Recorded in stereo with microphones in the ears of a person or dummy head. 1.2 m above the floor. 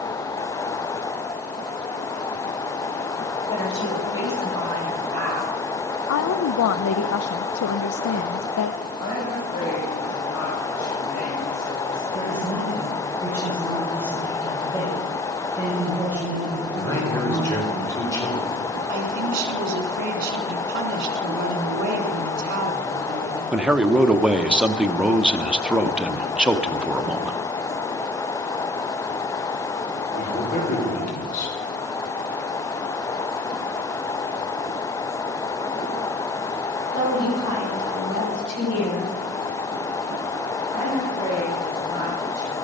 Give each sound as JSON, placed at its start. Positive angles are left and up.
{"t": 3.5, "sound": "a woman speaking", "side_deg": 25, "distance_m": 6.5}
{"t": 6.1, "sound": "a woman speaking", "side_deg": 80, "distance_m": 0.5}
{"t": 9.0, "sound": "a woman speaking", "side_deg": 75, "distance_m": 6.5}
{"t": 12.1, "sound": "a man speaking", "side_deg": 10, "distance_m": 7.0}
{"t": 16.8, "sound": "a man speaking", "side_deg": 15, "distance_m": 3.5}
{"t": 18.9, "sound": "a man speaking", "side_deg": -60, "distance_m": 3.0}
{"t": 23.5, "sound": "a man speaking", "side_deg": -5, "distance_m": 0.5}
{"t": 30.1, "sound": "a man speaking", "side_deg": 50, "distance_m": 3.5}
{"t": 36.9, "sound": "a woman speaking", "side_deg": 60, "distance_m": 6.0}
{"t": 40.7, "sound": "a woman speaking", "side_deg": 15, "distance_m": 6.0}